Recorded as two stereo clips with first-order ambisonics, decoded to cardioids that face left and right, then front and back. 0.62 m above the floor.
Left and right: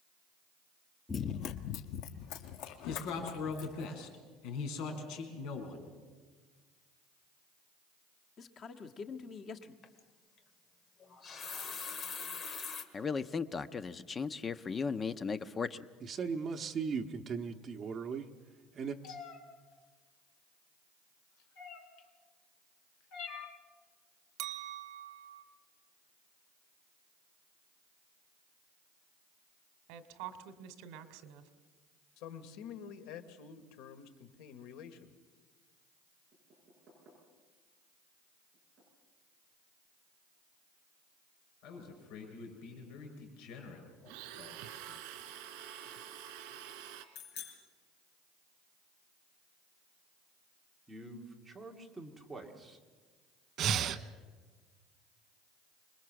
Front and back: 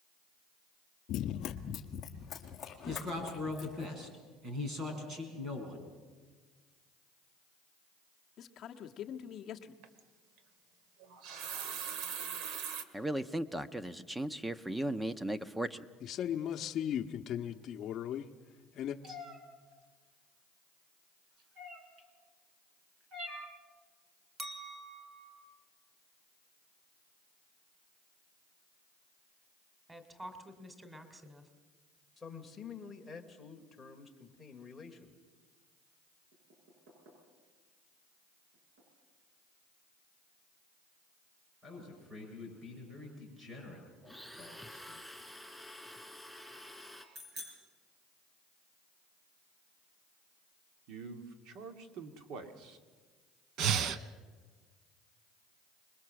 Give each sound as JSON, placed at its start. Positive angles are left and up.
{"t": 1.1, "sound": "running footsteps", "azimuth_deg": 20, "distance_m": 0.8}
{"t": 2.9, "sound": "a man speaking", "azimuth_deg": 115, "distance_m": 5.0}
{"t": 8.4, "sound": "a man speaking", "azimuth_deg": 40, "distance_m": 1.2}
{"t": 9.8, "sound": "a running tap", "azimuth_deg": 150, "distance_m": 1.6}
{"t": 12.9, "sound": "a man speaking", "azimuth_deg": 105, "distance_m": 0.6}
{"t": 16.0, "sound": "a man speaking", "azimuth_deg": -40, "distance_m": 0.8}
{"t": 19.0, "sound": "a cat meowing", "azimuth_deg": 125, "distance_m": 3.0}
{"t": 24.4, "sound": "a clink", "azimuth_deg": -110, "distance_m": 1.8}
{"t": 29.9, "sound": "a woman speaking", "azimuth_deg": -100, "distance_m": 2.0}
{"t": 32.2, "sound": "a man speaking", "azimuth_deg": 80, "distance_m": 2.0}
{"t": 36.3, "sound": "knocking", "azimuth_deg": -165, "distance_m": 7.5}
{"t": 41.6, "sound": "a man speaking", "azimuth_deg": 105, "distance_m": 6.5}
{"t": 44.0, "sound": "a blender", "azimuth_deg": -95, "distance_m": 2.0}
{"t": 47.1, "sound": "a bicycle bell", "azimuth_deg": 120, "distance_m": 6.5}
{"t": 50.9, "sound": "a man speaking", "azimuth_deg": -170, "distance_m": 2.0}
{"t": 53.6, "sound": "breathing", "azimuth_deg": -140, "distance_m": 0.9}